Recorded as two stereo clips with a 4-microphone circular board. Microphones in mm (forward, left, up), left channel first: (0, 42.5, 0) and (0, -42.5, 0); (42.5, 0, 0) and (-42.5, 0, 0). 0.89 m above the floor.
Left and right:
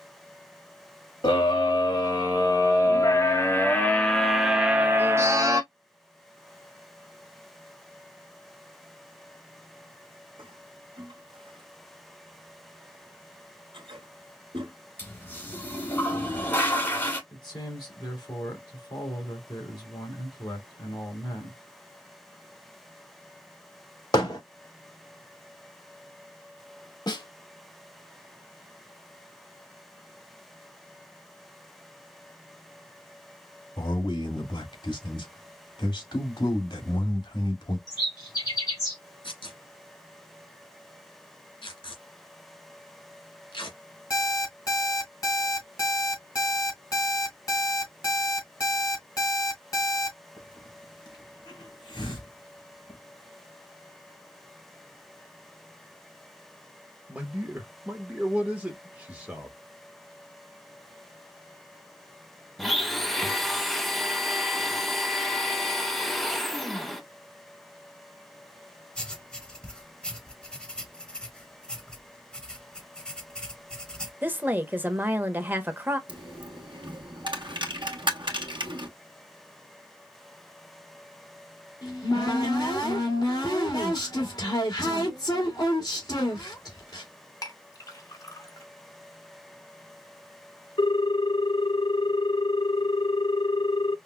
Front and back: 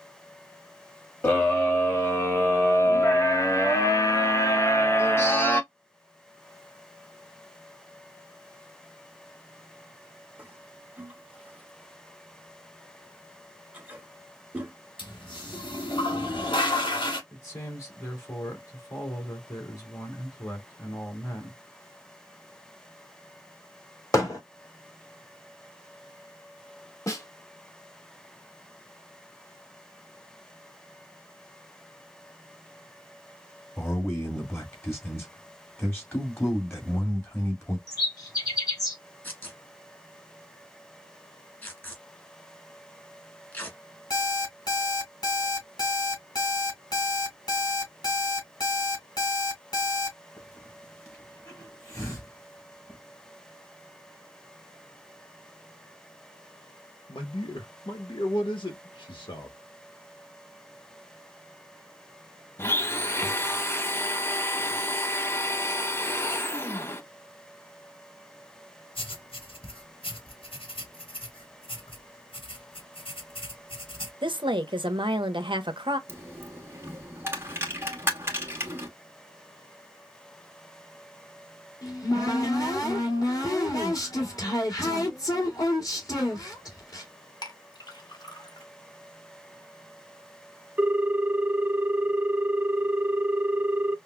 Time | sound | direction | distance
1.2 | a scream | 60° left | 2.0 m
10.4 | a toilet flushing | 110° right | 1.5 m
15.0 | a toilet flushing | 25° left | 2 m
17.3 | a man speaking | 55° left | 2.5 m
24.1 | hammering | 50° left | 2.5 m
27.1 | a snare drum | 55° left | 1.5 m
33.8 | a man speaking | 60° left | 2 m
37.9 | a bird | 50° left | 3.5 m
39.2 | tearing paper | 65° left | 2.5 m
44.1 | an alarm clock | 40° left | 3 m
50.4 | a hiss | 55° left | 3 m
57.1 | a man speaking | 15° right | 0.9 m
62.6 | a blender | 5° left | 0.6 m
69.0 | writing | 10° left | 1.3 m
74.2 | a woman speaking | 160° right | 0.9 m
76.1 | a dropped coin | 115° right | 1.1 m
81.8 | a cupboard door | 45° left | 2 m
87.4 | a clink | 40° left | 1.2 m
90.8 | a ringtone | 110° left | 0.5 m